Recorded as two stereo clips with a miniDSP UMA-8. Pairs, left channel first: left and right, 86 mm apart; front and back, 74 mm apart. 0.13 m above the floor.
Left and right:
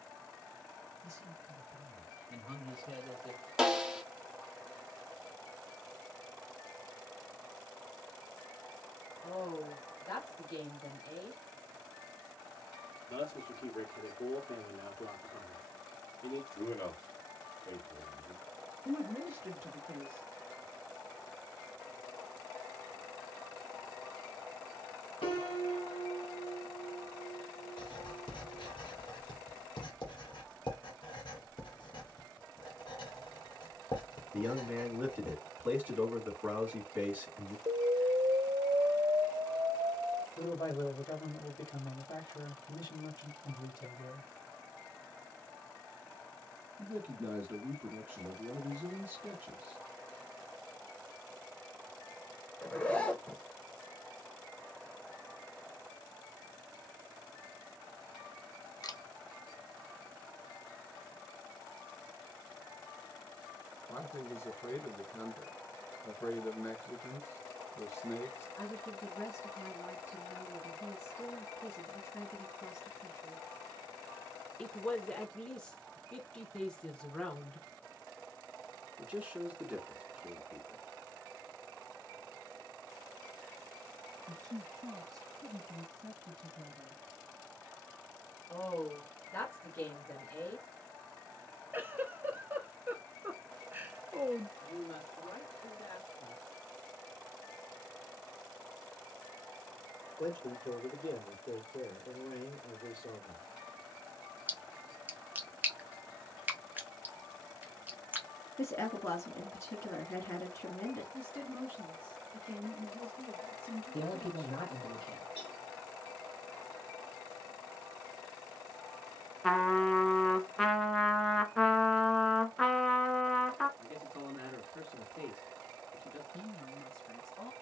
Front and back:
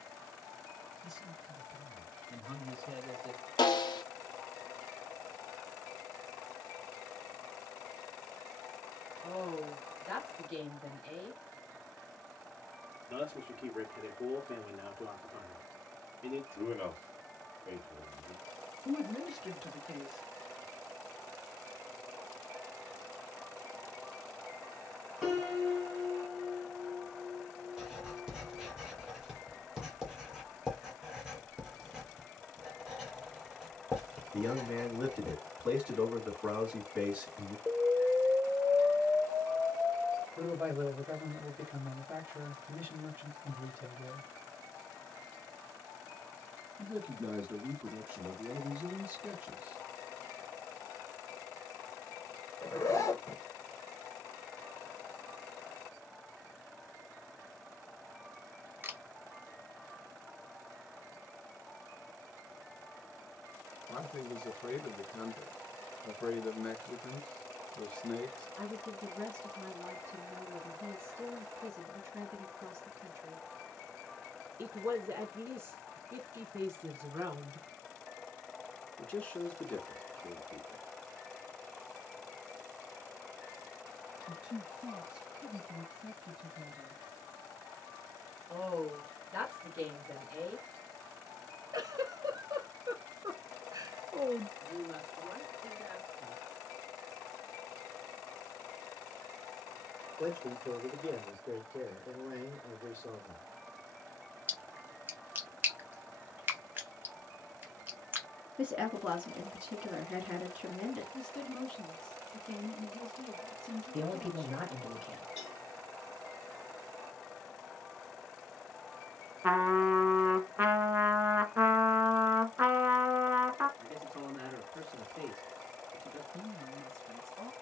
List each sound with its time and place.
1.0 s a man speaking: 110° right, 2 m; by 3.5 s 170° left, 1.8 m
3.6 s a snare drum: 5° right, 0.6 m
9.2 s a woman speaking: 95° left, 2.5 m
13.1 s a man speaking: 115° left, 2.5 m
16.5 s a man speaking: 125° left, 2 m
18.9 s a woman speaking: 100° right, 1.5 m
25.2 s a piano: 90° left, 2 m
27.8 s writing: 100° left, 1.6 m
34.3 s a man speaking: 135° right, 1.7 m
37.7 s an explosion: 105° right, 1.1 m
40.4 s a man speaking: 120° left, 2.5 m
46.8 s a man speaking: 135° right, 1.7 m
52.6 s a zipper: 20° left, 0.9 m
58.8 s a camera shutter: 125° left, 0.5 m
63.9 s a man speaking: 65° left, 1.3 m
68.6 s a woman speaking: 140° left, 2 m
74.6 s a woman speaking: 165° left, 1.2 m
79.0 s a man speaking: 40° right, 1.2 m
84.3 s a woman speaking: 110° right, 1.7 m
88.5 s a woman speaking: 135° left, 1.8 m
91.7 s a giggle: 155° right, 0.6 m
94.6 s a woman speaking: 105° left, 1.8 m
100.2 s a man speaking: 110° left, 2.5 m
104.5 s a splash: 145° right, 0.8 m
108.6 s a woman speaking: 120° left, 1.5 m
111.1 s a woman speaking: 60° right, 1.4 m
113.9 s a man speaking: 100° left, 2 m
115.4 s a cowbell: 100° left, 2 m
119.4 s a trumpet: 175° left, 0.6 m
123.8 s a man speaking: 105° right, 1.6 m
126.3 s a woman speaking: 165° left, 1.6 m